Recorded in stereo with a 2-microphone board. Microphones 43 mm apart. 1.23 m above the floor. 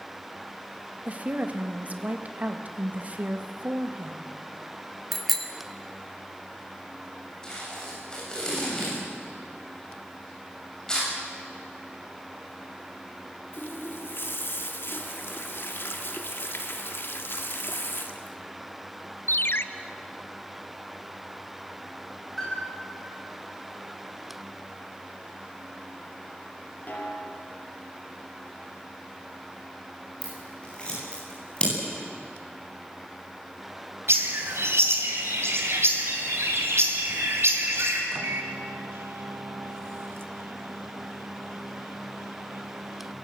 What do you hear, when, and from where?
1.1 s a woman speaking: 35° right (ahead or behind), 1.8 m
5.1 s a bicycle bell: 5° left (ahead or behind), 2 m
7.4 s tape being pulled: 15° left (ahead or behind), 8 m
13.5 s a running tap: 55° left (ahead or behind), 1.8 m
19.3 s a ringtone: 60° left (ahead or behind), 0.7 m
22.4 s a piano: 5° left (ahead or behind), 10 m
26.9 s a snare drum: 40° left (ahead or behind), 4 m
30.2 s scissors: 20° left (ahead or behind), 9.5 m
34.1 s a bird: 75° right (ahead or behind), 3.5 m
38.1 s a microwave: 60° right (ahead or behind), 1.2 m